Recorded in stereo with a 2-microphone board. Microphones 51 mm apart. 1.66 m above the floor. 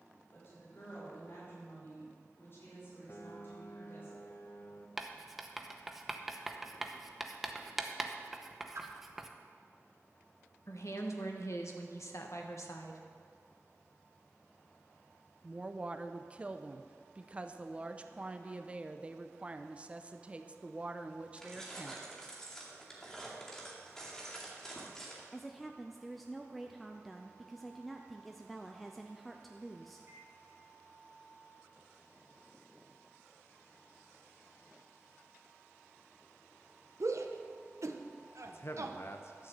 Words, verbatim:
But to the girl, the matrimony, which is or is not to be predestined. Her hands were in his when he sat by her side. More water would kill them, because the large quantity of air they require necessitates the water in which they are kept. As it happens, there is no great harm done, because I do not think Isabella has any heart to lose. That's heavy, lads.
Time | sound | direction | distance
0.3 | a woman speaking | 45° left (ahead or behind) | 5.5 m
3.1 | a piano | 55° left (ahead or behind) | 0.9 m
5.0 | writing | 5° right (ahead or behind) | 0.8 m
8.8 | a whoosh | 55° right (ahead or behind) | 1.2 m
10.7 | a woman speaking | 65° left (ahead or behind) | 1.4 m
15.4 | a woman speaking | 25° right (ahead or behind) | 0.6 m
21.4 | keys jangling | 10° left (ahead or behind) | 2 m
25.3 | a woman speaking | centre (ahead or behind) | 0.6 m
30.1 | a microwave | 50° right (ahead or behind) | 4 m
37.0 | a shout | 70° right (ahead or behind) | 1.0 m
38.5 | a man speaking | 50° left (ahead or behind) | 0.9 m